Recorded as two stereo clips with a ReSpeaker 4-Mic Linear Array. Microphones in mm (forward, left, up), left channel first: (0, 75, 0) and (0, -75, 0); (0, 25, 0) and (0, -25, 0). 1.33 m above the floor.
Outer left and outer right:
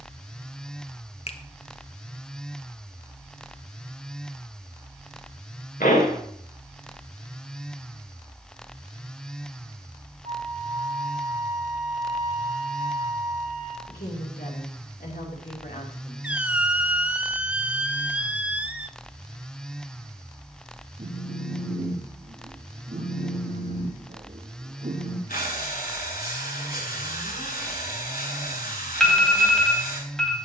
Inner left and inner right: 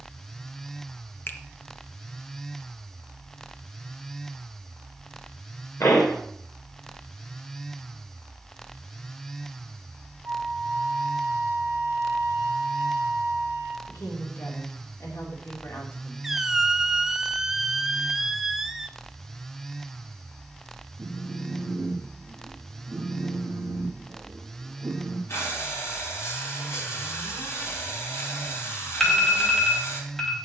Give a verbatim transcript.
The team was scattered and held the tree for altitude.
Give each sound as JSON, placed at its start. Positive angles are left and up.
{"t": 1.3, "sound": "a finger snap", "side_deg": 45, "distance_m": 0.9}
{"t": 5.8, "sound": "a pop", "side_deg": 80, "distance_m": 3.0}
{"t": 10.2, "sound": "a flute", "side_deg": -60, "distance_m": 2.0}
{"t": 13.9, "sound": "a woman speaking", "side_deg": 85, "distance_m": 4.0}
{"t": 16.2, "sound": "a squeak", "side_deg": -10, "distance_m": 0.6}
{"t": 21.0, "sound": "a phone buzzing", "side_deg": -60, "distance_m": 2.0}
{"t": 25.3, "sound": "breathing", "side_deg": 85, "distance_m": 4.5}
{"t": 29.0, "sound": "an alarm", "side_deg": 5, "distance_m": 3.5}